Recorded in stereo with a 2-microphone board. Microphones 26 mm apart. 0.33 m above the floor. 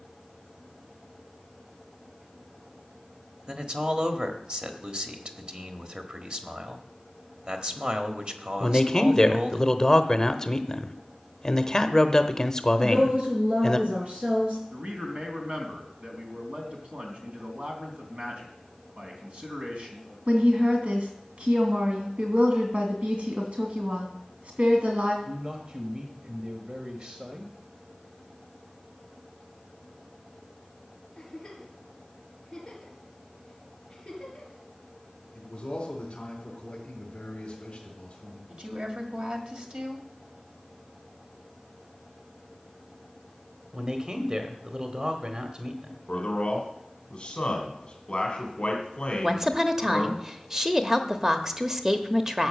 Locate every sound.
3.5 s a man speaking: 40° right (ahead or behind), 1.4 m
8.6 s a man speaking: 25° left (ahead or behind), 0.8 m
12.8 s a woman speaking: 60° right (ahead or behind), 5 m
14.7 s a man speaking: 55° right (ahead or behind), 3 m
20.3 s a woman speaking: 60° right (ahead or behind), 2 m
25.2 s a man speaking: 40° right (ahead or behind), 1.4 m
31.2 s a giggle: 10° left (ahead or behind), 5 m
35.4 s a man speaking: 25° left (ahead or behind), 3.5 m
38.5 s a woman speaking: 50° right (ahead or behind), 1.8 m
43.7 s a man speaking: 30° right (ahead or behind), 1.2 m
46.1 s a man speaking: 35° left (ahead or behind), 2.5 m
49.2 s a woman speaking: 20° right (ahead or behind), 0.9 m